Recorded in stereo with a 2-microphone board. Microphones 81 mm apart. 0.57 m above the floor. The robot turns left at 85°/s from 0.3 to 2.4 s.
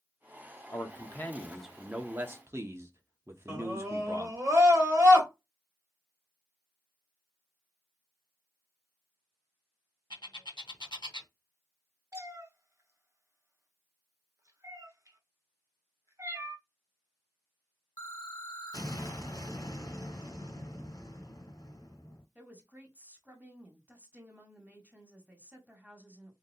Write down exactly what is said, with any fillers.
Our companions were no less pleased with the news we brought. There was great scrubbing and dusting among the matrons as they set their houses in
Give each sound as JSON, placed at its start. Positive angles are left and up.
{"t": 0.7, "sound": "a man speaking", "azimuth_deg": 75, "distance_m": 0.8}
{"t": 3.5, "sound": "a scream", "side_deg": -35, "distance_m": 2.5}
{"t": 10.1, "sound": "a bird", "side_deg": 65, "distance_m": 0.6}
{"t": 12.1, "sound": "a cat meowing", "side_deg": -40, "distance_m": 0.9}
{"t": 18.0, "sound": "an explosion", "side_deg": 55, "distance_m": 1.0}
{"t": 22.4, "sound": "a woman speaking", "side_deg": -20, "distance_m": 1.3}